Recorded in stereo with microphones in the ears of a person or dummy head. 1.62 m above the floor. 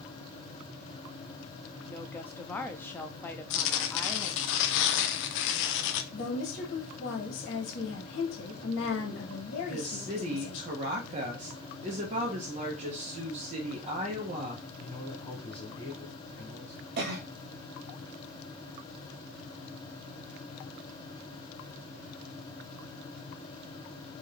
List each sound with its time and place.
1.9 s a woman speaking: 15° left (ahead or behind), 0.5 m
3.5 s tearing paper: 70° left (ahead or behind), 0.5 m
6.1 s a woman speaking: 60° left (ahead or behind), 1.8 m
9.6 s a woman speaking: 40° right (ahead or behind), 0.9 m
14.8 s a man speaking: 25° left (ahead or behind), 1.3 m
17.0 s a cough: 55° right (ahead or behind), 0.6 m